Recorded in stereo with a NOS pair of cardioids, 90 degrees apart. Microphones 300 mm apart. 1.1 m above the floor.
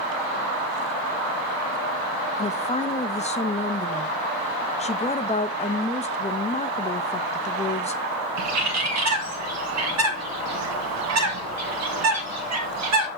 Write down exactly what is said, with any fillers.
In the final of the somnambula, she brought about a most remarkable effect at the words,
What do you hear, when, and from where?
2.4 s a woman speaking: 20° left, 0.8 m
8.4 s a bird: 60° right, 1.7 m